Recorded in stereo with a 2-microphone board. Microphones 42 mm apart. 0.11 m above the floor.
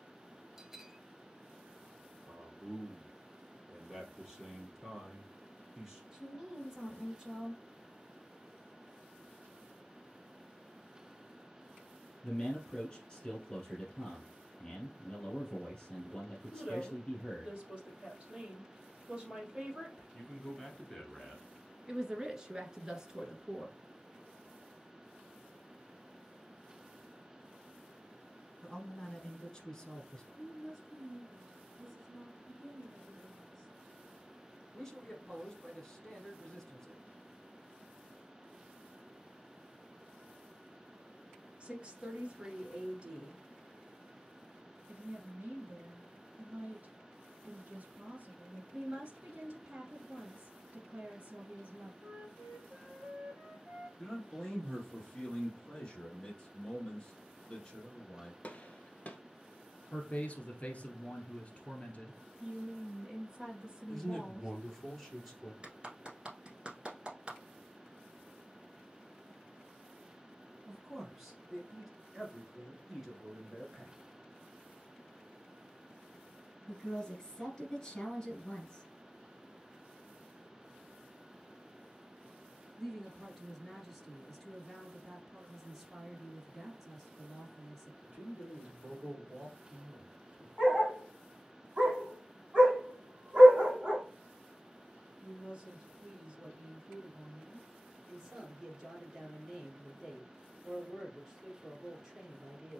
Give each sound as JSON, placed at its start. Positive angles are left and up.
{"t": 0.6, "sound": "a bell", "side_deg": -10, "distance_m": 0.6}
{"t": 2.3, "sound": "a man speaking", "side_deg": -10, "distance_m": 2.5}
{"t": 6.1, "sound": "a woman speaking", "side_deg": -20, "distance_m": 1.8}
{"t": 12.2, "sound": "a man speaking", "side_deg": 15, "distance_m": 2.0}
{"t": 16.5, "sound": "a woman speaking", "side_deg": -20, "distance_m": 3.0}
{"t": 20.1, "sound": "a man speaking", "side_deg": 5, "distance_m": 1.3}
{"t": 21.9, "sound": "a woman speaking", "side_deg": -15, "distance_m": 1.1}
{"t": 28.6, "sound": "a man speaking", "side_deg": 15, "distance_m": 1.3}
{"t": 30.3, "sound": "a woman speaking", "side_deg": 0, "distance_m": 1.9}
{"t": 34.7, "sound": "a man speaking", "side_deg": 15, "distance_m": 1.3}
{"t": 41.6, "sound": "a woman speaking", "side_deg": -25, "distance_m": 1.6}
{"t": 44.9, "sound": "a woman speaking", "side_deg": -40, "distance_m": 1.7}
{"t": 48.7, "sound": "a woman speaking", "side_deg": -40, "distance_m": 1.8}
{"t": 52.0, "sound": "a flute", "side_deg": -55, "distance_m": 1.2}
{"t": 54.0, "sound": "a man speaking", "side_deg": 15, "distance_m": 1.2}
{"t": 58.4, "sound": "a gunshot", "side_deg": 35, "distance_m": 1.1}
{"t": 59.9, "sound": "a man speaking", "side_deg": 35, "distance_m": 1.5}
{"t": 62.4, "sound": "a woman speaking", "side_deg": -20, "distance_m": 1.4}
{"t": 63.9, "sound": "a man speaking", "side_deg": 0, "distance_m": 1.6}
{"t": 65.6, "sound": "a clap", "side_deg": -25, "distance_m": 1.0}
{"t": 70.7, "sound": "a man speaking", "side_deg": -5, "distance_m": 1.1}
{"t": 76.7, "sound": "a woman speaking", "side_deg": 15, "distance_m": 2.0}
{"t": 82.8, "sound": "a woman speaking", "side_deg": 0, "distance_m": 1.9}
{"t": 88.0, "sound": "a man speaking", "side_deg": -20, "distance_m": 2.5}
{"t": 90.6, "sound": "a dog barking", "side_deg": -20, "distance_m": 1.9}
{"t": 95.2, "sound": "a woman speaking", "side_deg": -25, "distance_m": 2.5}
{"t": 98.1, "sound": "a man speaking", "side_deg": -10, "distance_m": 2.5}